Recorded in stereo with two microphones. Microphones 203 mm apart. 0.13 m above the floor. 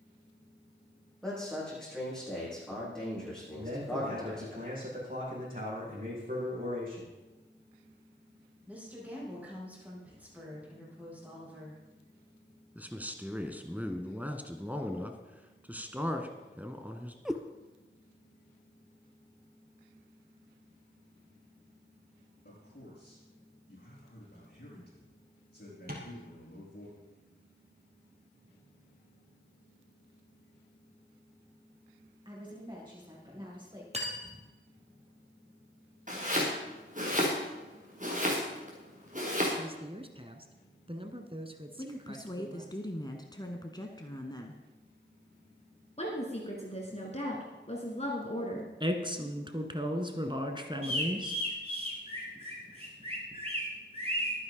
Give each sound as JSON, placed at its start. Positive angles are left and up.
{"t": 1.2, "sound": "a man speaking", "side_deg": 5, "distance_m": 8.0}
{"t": 3.5, "sound": "a man speaking", "side_deg": -45, "distance_m": 6.0}
{"t": 8.7, "sound": "a woman speaking", "side_deg": -5, "distance_m": 6.0}
{"t": 12.8, "sound": "a man speaking", "side_deg": -10, "distance_m": 1.1}
{"t": 17.2, "sound": "a cat meowing", "side_deg": -5, "distance_m": 1.0}
{"t": 22.4, "sound": "a man speaking", "side_deg": 55, "distance_m": 7.5}
{"t": 25.9, "sound": "tapping", "side_deg": -50, "distance_m": 3.5}
{"t": 32.2, "sound": "a woman speaking", "side_deg": -25, "distance_m": 6.0}
{"t": 33.9, "sound": "cutlery clinking", "side_deg": -35, "distance_m": 2.5}
{"t": 36.1, "sound": "chopping", "side_deg": -40, "distance_m": 4.0}
{"t": 39.6, "sound": "a man speaking", "side_deg": -30, "distance_m": 1.2}
{"t": 41.8, "sound": "a woman speaking", "side_deg": 20, "distance_m": 1.0}
{"t": 46.0, "sound": "a woman speaking", "side_deg": 30, "distance_m": 1.9}
{"t": 48.8, "sound": "a woman speaking", "side_deg": -25, "distance_m": 1.4}
{"t": 50.8, "sound": "a bird", "side_deg": -30, "distance_m": 3.5}